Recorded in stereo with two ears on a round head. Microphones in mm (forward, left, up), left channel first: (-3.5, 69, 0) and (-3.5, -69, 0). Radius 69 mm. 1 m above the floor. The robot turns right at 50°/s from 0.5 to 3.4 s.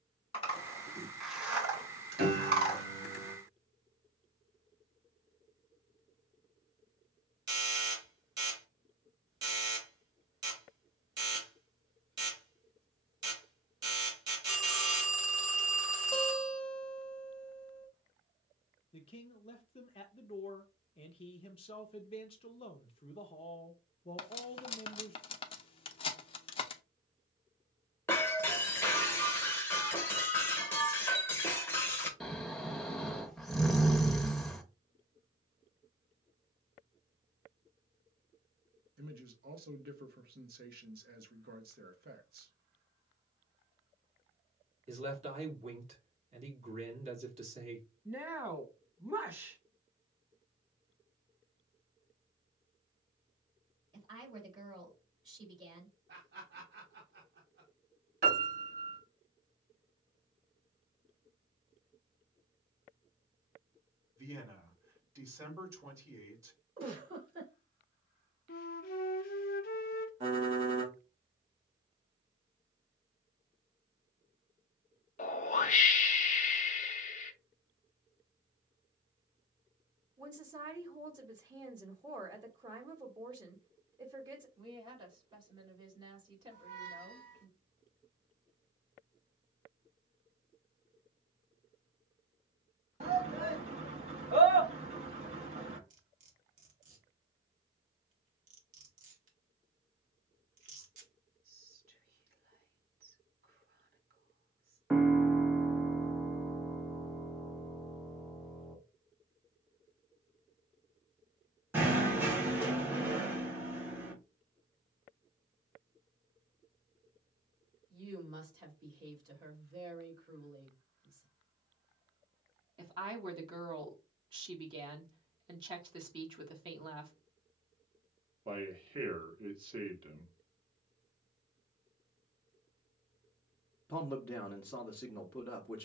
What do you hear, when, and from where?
0.3 s a zipper: 35° left (ahead or behind), 1.9 m; by 2.9 s 80° right, 1.9 m
2.2 s a piano: 110° right, 2 m; by 3.4 s 50° right, 2 m
7.5 s a doorbell: 25° right (ahead or behind), 3 m
14.5 s a phone ringing: 35° right (ahead or behind), 1.9 m
16.1 s a guitar: 5° left (ahead or behind), 0.9 m
18.9 s a man speaking: 35° left (ahead or behind), 0.6 m
24.2 s cutlery clinking: 35° left (ahead or behind), 0.6 m
28.1 s breaking glass: 15° left (ahead or behind), 0.9 m
32.2 s snoring: centre (ahead or behind), 1.0 m
39.0 s a man speaking: 65° right (ahead or behind), 1.1 m
44.9 s a man speaking: 40° right (ahead or behind), 1.9 m
48.0 s a woman speaking: 15° right (ahead or behind), 1.2 m
53.9 s a woman speaking: 30° right (ahead or behind), 3 m
56.1 s laughter: 75° right (ahead or behind), 1.2 m
58.2 s a piano: 55° right (ahead or behind), 2.5 m
64.2 s a man speaking: 20° right (ahead or behind), 1.8 m
66.8 s a giggle: 40° right (ahead or behind), 3 m
68.5 s a flute: 60° left (ahead or behind), 0.6 m
70.2 s typing on a keyboard: 40° right (ahead or behind), 1.6 m
75.2 s a whoosh: 50° left (ahead or behind), 0.6 m
80.2 s a woman speaking: 30° right (ahead or behind), 1.9 m
84.6 s a woman speaking: 30° right (ahead or behind), 2.5 m
86.5 s a squeak: 50° right (ahead or behind), 3 m
93.0 s a shout: 40° right (ahead or behind), 1.3 m
95.9 s cutlery clinking: 50° right (ahead or behind), 1.5 m
101.4 s whispering: 60° right (ahead or behind), 1.9 m
104.9 s a piano: centre (ahead or behind), 0.9 m
111.7 s knocking: 15° right (ahead or behind), 1.1 m
117.9 s a woman speaking: 25° right (ahead or behind), 2 m
122.8 s a woman speaking: 30° right (ahead or behind), 1.5 m
128.4 s a man speaking: 35° right (ahead or behind), 1.0 m
133.9 s a man speaking: 15° left (ahead or behind), 0.8 m